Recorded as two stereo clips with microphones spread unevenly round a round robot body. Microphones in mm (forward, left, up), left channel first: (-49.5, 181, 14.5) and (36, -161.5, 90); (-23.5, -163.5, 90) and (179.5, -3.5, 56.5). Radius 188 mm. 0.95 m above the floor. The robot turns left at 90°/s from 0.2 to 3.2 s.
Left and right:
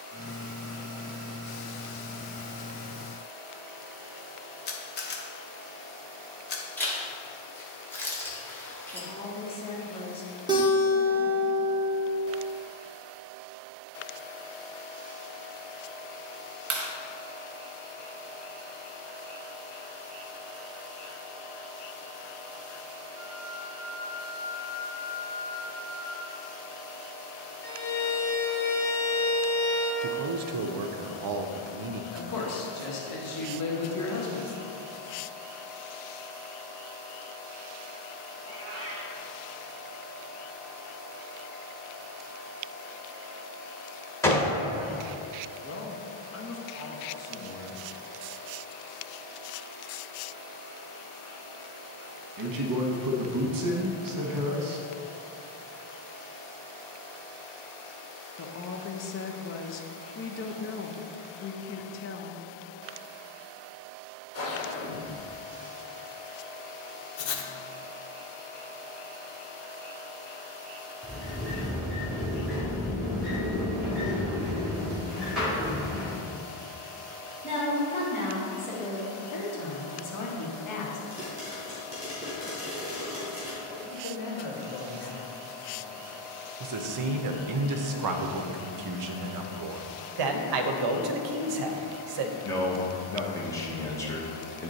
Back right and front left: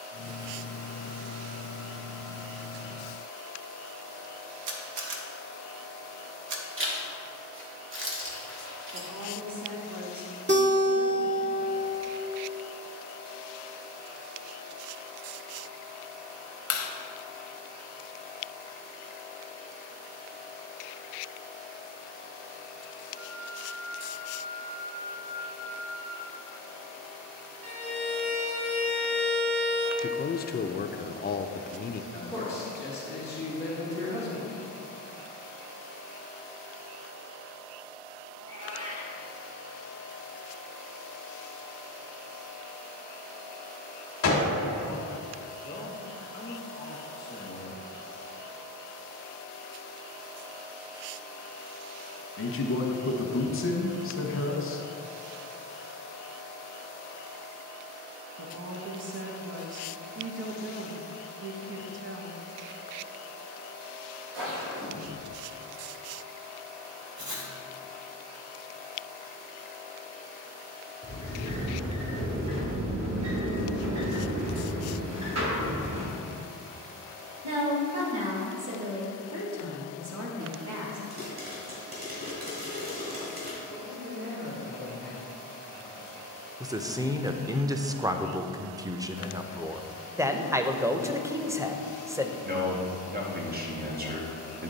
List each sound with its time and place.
4.7 s a camera shutter: 35° left, 0.7 m
6.8 s a zipper: 30° left, 1.3 m
8.9 s a woman speaking: 30° left, 1.4 m
10.5 s a guitar: 10° left, 1.3 m
16.7 s a clap: 120° right, 1.0 m
23.1 s a flute: 50° left, 2.0 m
27.6 s a violin: 5° left, 0.9 m
30.0 s a man speaking: 85° right, 0.6 m
32.1 s a man speaking: 135° left, 1.4 m
38.4 s a cat meowing: 25° right, 1.1 m
44.2 s a gunshot: straight behind, 1.1 m
45.6 s a man speaking: 140° left, 1.0 m
52.4 s a man speaking: 105° right, 1.0 m
58.4 s a woman speaking: 65° left, 0.7 m
64.3 s a whoosh: 50° left, 1.7 m
67.2 s writing: 85° left, 0.8 m
71.0 s a sliding door: 15° left, 1.9 m
77.4 s a woman speaking: 10° left, 2 m
79.2 s a woman speaking: 70° left, 1.6 m
81.1 s a pop: straight ahead, 2.5 m
83.7 s a man speaking: 85° left, 2.5 m
86.6 s a man speaking: 35° right, 0.6 m
90.2 s a man speaking: 40° right, 0.7 m
92.4 s a man speaking: 40° left, 1.1 m